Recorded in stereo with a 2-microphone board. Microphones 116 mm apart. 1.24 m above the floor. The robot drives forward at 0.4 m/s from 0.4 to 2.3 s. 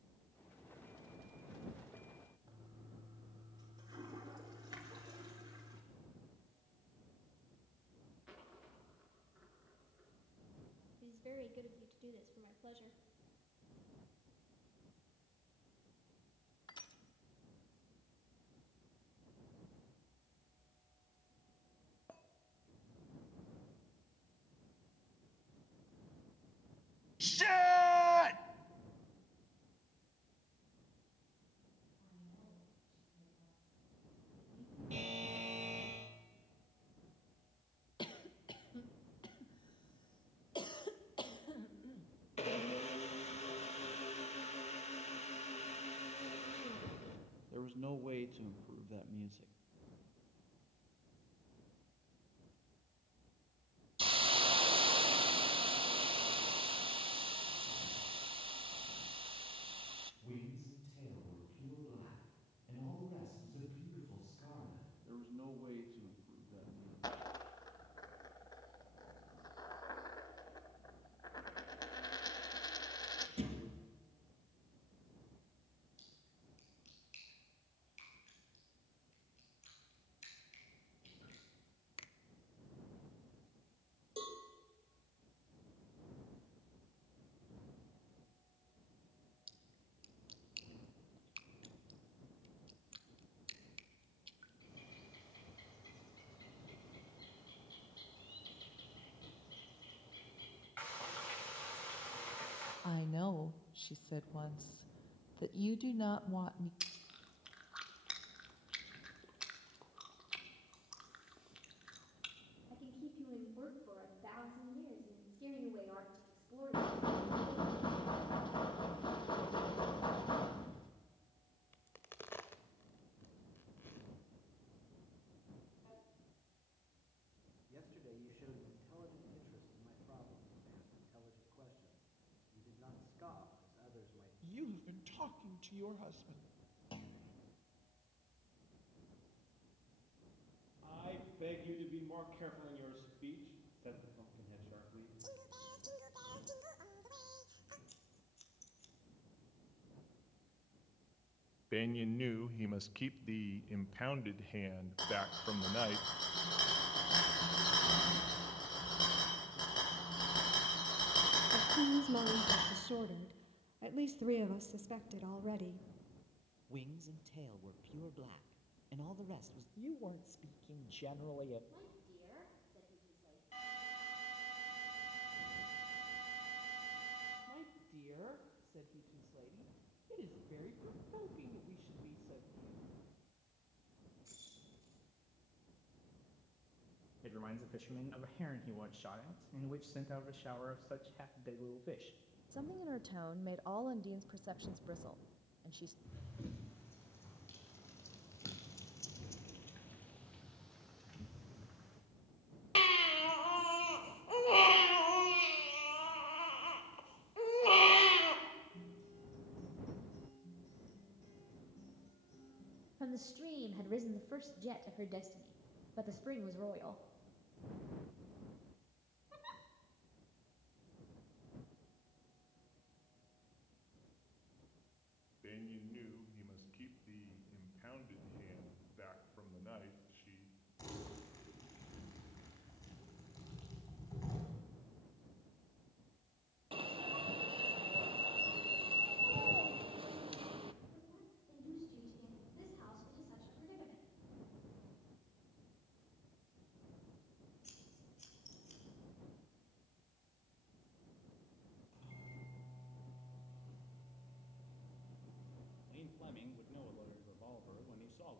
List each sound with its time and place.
2.5 s a toilet flushing: 35° right (ahead or behind), 3.5 m
8.3 s a dropped coin: 5° right (ahead or behind), 6.5 m
11.0 s a woman speaking: 60° right (ahead or behind), 1.8 m
16.7 s crushing: 40° left (ahead or behind), 0.9 m
22.1 s a clink: 15° left (ahead or behind), 1.4 m
27.2 s a shout: centre (ahead or behind), 0.9 m
32.0 s a woman speaking: 85° left, 9 m
34.9 s a buzzer: 80° right, 2.5 m
38.0 s a cough: 40° left (ahead or behind), 1.4 m
42.4 s a blender: 70° left (ahead or behind), 1.7 m
47.5 s a man speaking: 75° right (ahead or behind), 0.9 m
54.0 s a hiss: 50° right (ahead or behind), 0.7 m
60.2 s a man speaking: 70° left (ahead or behind), 6.5 m
65.0 s a man speaking: 45° right (ahead or behind), 2 m
67.0 s a dropped coin: 35° left (ahead or behind), 1.2 m
73.4 s a thud: 60° right (ahead or behind), 4.5 m
76.0 s a splash: 90° left, 7 m
82.0 s a finger snap: 55° left (ahead or behind), 0.7 m
84.2 s a cowbell: 50° right (ahead or behind), 3 m
89.5 s a splash: 50° right (ahead or behind), 0.9 m
94.6 s a bird: 35° left (ahead or behind), 3.5 m
100.8 s frying: 15° left (ahead or behind), 8 m
102.8 s a woman speaking: 45° left (ahead or behind), 0.7 m
106.8 s chewing: 10° right (ahead or behind), 2 m
112.7 s a woman speaking: 25° right (ahead or behind), 4 m
116.7 s knocking: 45° left (ahead or behind), 1.4 m
121.7 s a crack: 20° left (ahead or behind), 1.0 m
125.8 s a drawer: 50° left (ahead or behind), 4.5 m
127.7 s a man speaking: 25° right (ahead or behind), 3.5 m
134.4 s a woman speaking: 80° right, 1.1 m
136.9 s a clunk: 50° left (ahead or behind), 1.0 m
140.8 s a man speaking: 80° right, 2 m
145.2 s singing: 40° right (ahead or behind), 0.8 m
147.9 s scissors: 65° left (ahead or behind), 1.8 m
151.7 s a man speaking: centre (ahead or behind), 0.7 m
155.0 s a rattle: 40° left (ahead or behind), 6.5 m
161.5 s a woman speaking: 60° right (ahead or behind), 1.0 m
166.7 s a man speaking: 65° right (ahead or behind), 0.8 m
169.8 s a man speaking: 65° left (ahead or behind), 0.8 m
171.7 s a woman speaking: 35° right (ahead or behind), 3 m
173.5 s an alarm: 80° left, 9 m
177.5 s a woman speaking: 70° right (ahead or behind), 1.3 m
184.2 s keys jangling: 25° right (ahead or behind), 5 m
187.2 s a man speaking: centre (ahead or behind), 1.2 m
192.5 s a woman speaking: 40° right (ahead or behind), 0.6 m
196.0 s running footsteps: 20° left (ahead or behind), 4 m; by 202.0 s centre (ahead or behind), 3.5 m
202.8 s a baby crying: 55° left (ahead or behind), 1.9 m
208.7 s a guitar: 75° left (ahead or behind), 6 m
213.0 s a woman speaking: 30° right (ahead or behind), 1.2 m
219.3 s a giggle: 15° right (ahead or behind), 2.0 m
225.4 s a man speaking: 15° left (ahead or behind), 2 m
230.8 s crumpling: 30° left (ahead or behind), 5.5 m
236.7 s an alarm: 50° right (ahead or behind), 0.8 m
240.9 s a woman speaking: 30° left (ahead or behind), 6.5 m
247.6 s scissors: 80° left, 4 m
251.9 s a microwave: 70° left (ahead or behind), 9.5 m
255.9 s a man speaking: 90° left, 1.7 m